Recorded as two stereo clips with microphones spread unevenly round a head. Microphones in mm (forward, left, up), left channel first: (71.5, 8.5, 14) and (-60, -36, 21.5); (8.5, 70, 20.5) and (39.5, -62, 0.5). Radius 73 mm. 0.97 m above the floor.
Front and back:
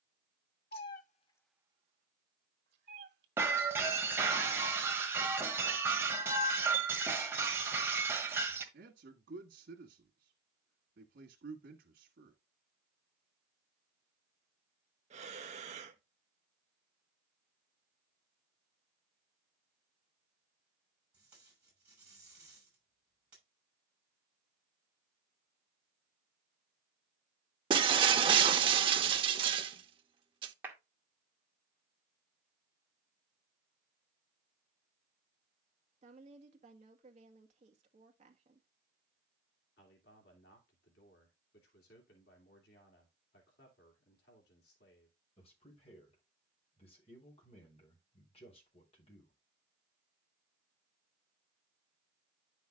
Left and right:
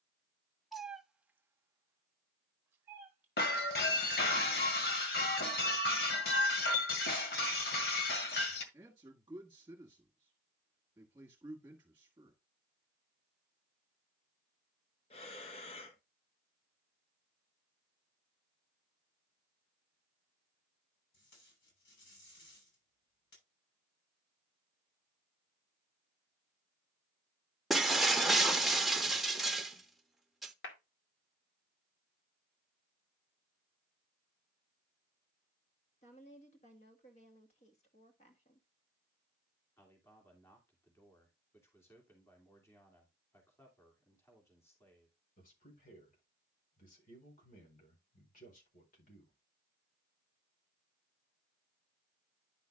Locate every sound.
0.7 s a cat meowing: 20° left, 0.9 m; by 3.3 s 155° right, 1.9 m
3.4 s breaking glass: 125° left, 1.7 m
8.7 s a man speaking: 150° right, 1.8 m
15.1 s breathing: 155° left, 1.0 m
21.1 s tape being pulled: 115° left, 6.5 m
27.7 s breaking glass: straight behind, 0.6 m
30.6 s a clap: 120° left, 2 m
36.0 s a woman speaking: 155° left, 1.6 m
39.8 s a man speaking: 30° left, 2.5 m
45.4 s a man speaking: 70° left, 4.5 m